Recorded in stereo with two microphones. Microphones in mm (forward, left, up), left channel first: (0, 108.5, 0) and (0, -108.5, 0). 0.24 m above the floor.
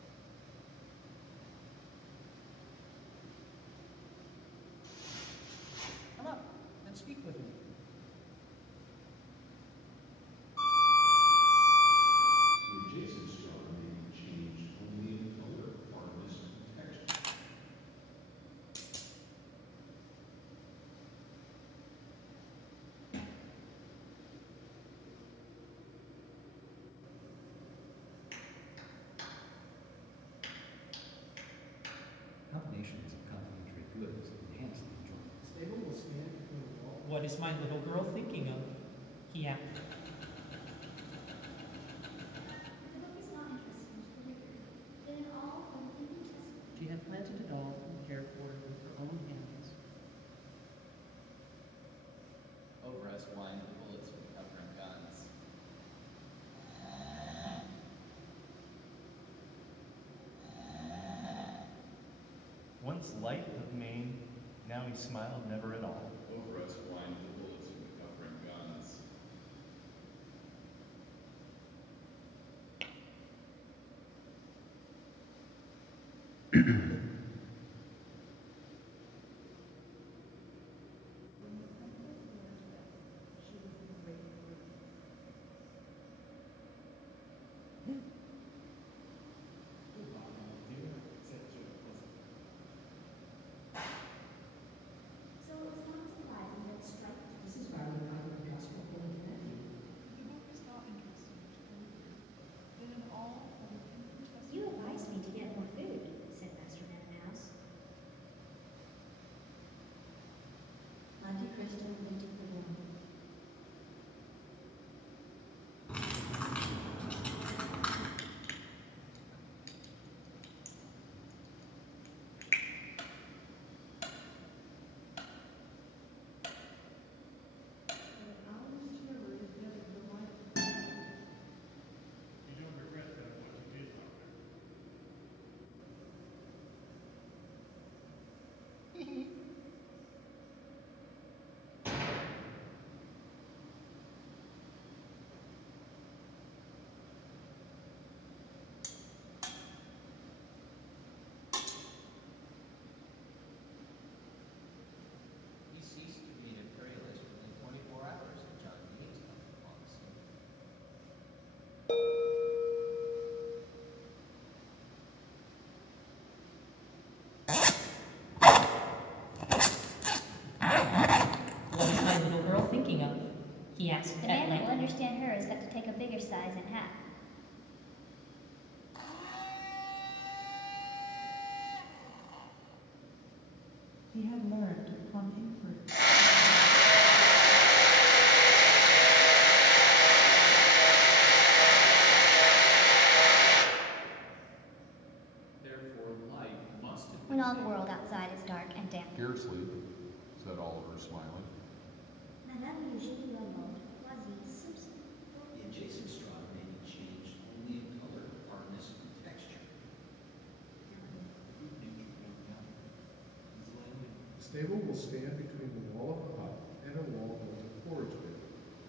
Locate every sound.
4.8 s footsteps: 15° left (ahead or behind), 5 m; by 6.0 s 20° left (ahead or behind), 4 m
6.2 s a man speaking: centre (ahead or behind), 1.4 m
10.6 s a violin: 15° left (ahead or behind), 0.7 m
12.7 s a man speaking: 55° left (ahead or behind), 5.5 m
17.1 s a camera shutter: 25° right (ahead or behind), 0.5 m
18.8 s a dropped coin: 15° left (ahead or behind), 1.6 m
23.1 s a thud: 60° left (ahead or behind), 1.9 m
28.3 s a clap: 75° left (ahead or behind), 3.5 m
32.5 s a man speaking: 45° right (ahead or behind), 2.5 m
35.4 s a man speaking: 30° right (ahead or behind), 4.5 m
37.0 s a woman speaking: 35° left (ahead or behind), 1.3 m
39.7 s ticking: 45° left (ahead or behind), 1.0 m
42.8 s a woman speaking: 60° left (ahead or behind), 6 m
46.8 s a woman speaking: 45° right (ahead or behind), 1.5 m
52.8 s a man speaking: 25° right (ahead or behind), 1.8 m
56.5 s snoring: 5° right (ahead or behind), 1.0 m
62.8 s a man speaking: 5° left (ahead or behind), 1.2 m
66.3 s a man speaking: 70° left (ahead or behind), 4 m
72.8 s tapping: 35° right (ahead or behind), 0.8 m
76.5 s throat clearing: 50° left (ahead or behind), 0.8 m
81.4 s a woman speaking: 5° left (ahead or behind), 4 m
87.8 s breathing: 15° right (ahead or behind), 1.4 m
89.9 s a man speaking: 45° left (ahead or behind), 4 m
93.7 s a gunshot: 10° left (ahead or behind), 1.7 m
95.4 s a woman speaking: 75° left (ahead or behind), 4.5 m
97.4 s a man speaking: 75° left (ahead or behind), 4.5 m
100.0 s a woman speaking: 35° right (ahead or behind), 1.9 m
104.5 s a woman speaking: 40° right (ahead or behind), 4 m
111.2 s a woman speaking: 50° right (ahead or behind), 6 m
115.9 s cutlery clinking: 5° left (ahead or behind), 1.5 m
118.2 s crushing: 15° left (ahead or behind), 1.2 m
123.0 s a clunk: 35° left (ahead or behind), 1.9 m
128.2 s a woman speaking: 35° left (ahead or behind), 6.5 m
130.6 s a guitar: 85° left, 4 m
132.5 s a man speaking: 50° left (ahead or behind), 1.7 m
138.9 s laughter: 5° right (ahead or behind), 1.0 m
141.8 s a gunshot: 10° right (ahead or behind), 2.5 m
148.8 s a crack: 15° right (ahead or behind), 1.5 m
155.7 s a man speaking: 20° right (ahead or behind), 1.8 m
161.9 s a bell: 35° left (ahead or behind), 0.9 m
167.5 s a zipper: 5° left (ahead or behind), 0.5 m
171.7 s a woman speaking: 30° left (ahead or behind), 1.4 m
174.2 s a woman speaking: 35° left (ahead or behind), 1.2 m
178.9 s a blender: 20° left (ahead or behind), 0.8 m
184.1 s a woman speaking: 30° left (ahead or behind), 1.7 m
185.9 s a scream: 50° left (ahead or behind), 1.7 m
195.6 s a man speaking: 45° left (ahead or behind), 2.5 m
197.3 s a woman speaking: 5° left (ahead or behind), 1.2 m
199.2 s a man speaking: 15° right (ahead or behind), 1.2 m
202.4 s a woman speaking: 70° right (ahead or behind), 4 m
205.5 s a man speaking: 80° left, 6.5 m
210.8 s a man speaking: 45° left (ahead or behind), 4 m
214.4 s a man speaking: 65° right (ahead or behind), 3 m